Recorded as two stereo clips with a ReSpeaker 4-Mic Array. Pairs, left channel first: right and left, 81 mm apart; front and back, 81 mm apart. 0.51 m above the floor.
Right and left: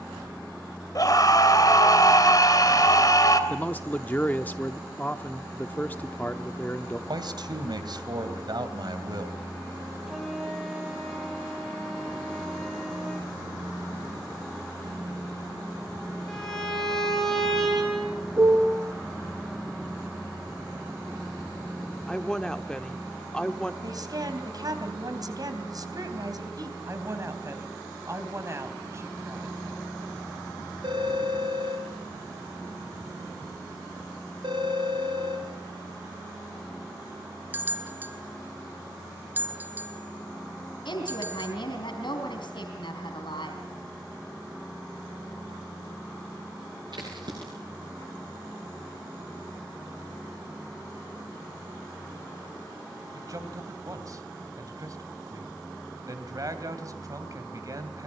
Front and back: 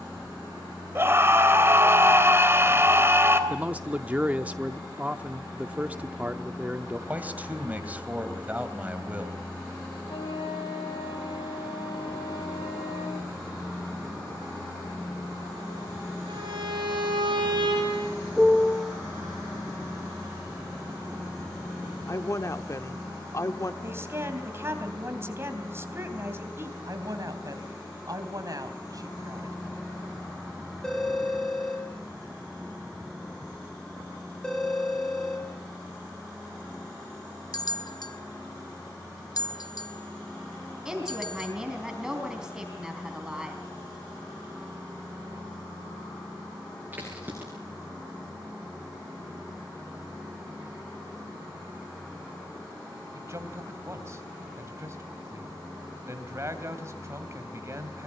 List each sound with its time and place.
0.9 s a scream: 125° right, 3 m
3.5 s a man speaking: 130° right, 0.7 m
7.1 s a man speaking: 110° left, 2.5 m
10.1 s a flute: straight ahead, 3 m
16.3 s a violin: straight behind, 5 m
18.4 s a piano: 95° left, 1.5 m
22.1 s a woman speaking: 15° right, 1.1 m
23.8 s a woman speaking: 125° left, 3 m
26.9 s a woman speaking: 140° left, 2.5 m
30.8 s a phone ringing: 80° left, 7.5 m
37.5 s a bell: 25° left, 1.0 m
40.9 s a woman speaking: 100° right, 3.5 m
46.9 s a crack: 115° left, 9 m
53.1 s a man speaking: 130° left, 3 m